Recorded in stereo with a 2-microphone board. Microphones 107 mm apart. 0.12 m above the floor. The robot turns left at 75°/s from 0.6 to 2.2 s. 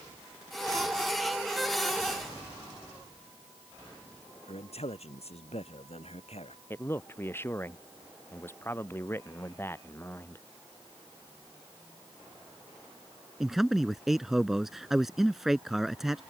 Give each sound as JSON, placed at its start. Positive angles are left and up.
{"t": 4.5, "sound": "a man speaking", "side_deg": 70}
{"t": 6.7, "sound": "a man speaking", "side_deg": 20}
{"t": 13.4, "sound": "a man speaking", "side_deg": -5}